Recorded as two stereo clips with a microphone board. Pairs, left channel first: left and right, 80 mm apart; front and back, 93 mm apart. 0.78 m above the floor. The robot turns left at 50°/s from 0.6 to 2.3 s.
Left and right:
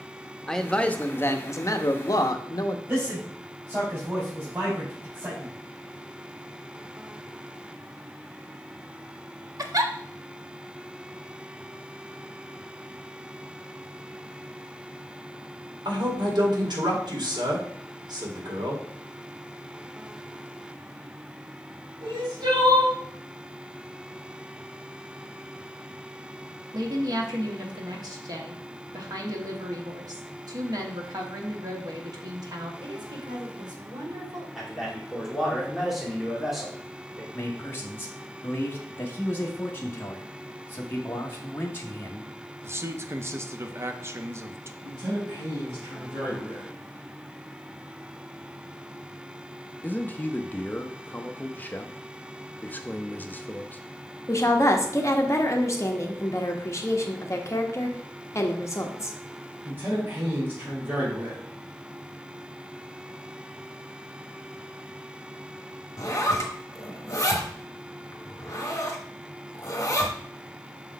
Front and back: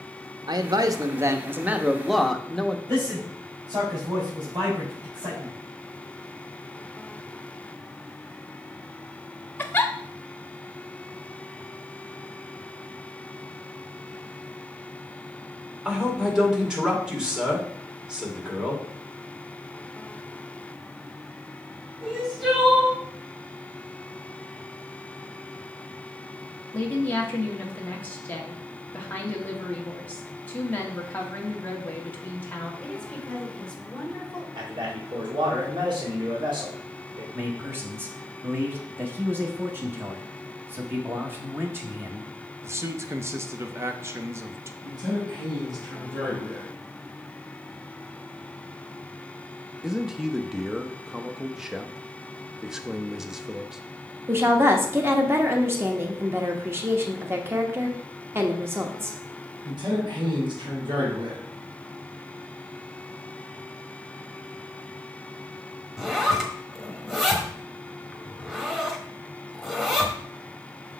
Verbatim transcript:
I advised them that, as a matter of law, no one... Listen! Sarka's voice was vibrant with excitement. I hope I don't interrupt you, sir, said the girl. Please don't. Late in the afternoon of the next day, behind a livery horse, two men were covering the roadway between town. It is because it is wonderful. After that, he poured water and medicine into a vessel. Many persons believed that he was a fortune teller, so people often went to him. The suits consisted of actions of... Lieutenant Haynes Conjari there. Isn't he the dear, comical chef? Exclaimed Missus Phillips. We shall thus get at a better understanding and better appreciation of their character and the results. Lieutenant Haynes turned very red.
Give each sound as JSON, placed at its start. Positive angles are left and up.
{"t": 0.5, "sound": "a man speaking", "azimuth_deg": 170, "distance_m": 0.7}
{"t": 2.9, "sound": "a man speaking", "azimuth_deg": -150, "distance_m": 4.5}
{"t": 9.6, "sound": "a giggle", "azimuth_deg": -60, "distance_m": 0.7}
{"t": 15.8, "sound": "a man speaking", "azimuth_deg": -100, "distance_m": 2.0}
{"t": 22.0, "sound": "crying", "azimuth_deg": -95, "distance_m": 2.5}
{"t": 26.7, "sound": "a woman speaking", "azimuth_deg": -70, "distance_m": 1.3}
{"t": 32.8, "sound": "a woman speaking", "azimuth_deg": -80, "distance_m": 1.9}
{"t": 34.5, "sound": "a man speaking", "azimuth_deg": 180, "distance_m": 2.5}
{"t": 37.3, "sound": "a man speaking", "azimuth_deg": 135, "distance_m": 0.9}
{"t": 42.6, "sound": "a man speaking", "azimuth_deg": -130, "distance_m": 0.7}
{"t": 44.8, "sound": "a man speaking", "azimuth_deg": -140, "distance_m": 4.0}
{"t": 49.8, "sound": "a man speaking", "azimuth_deg": 105, "distance_m": 0.5}
{"t": 54.3, "sound": "a woman speaking", "azimuth_deg": 125, "distance_m": 1.0}
{"t": 59.6, "sound": "a man speaking", "azimuth_deg": -155, "distance_m": 3.0}
{"t": 66.0, "sound": "a zipper", "azimuth_deg": 95, "distance_m": 1.2}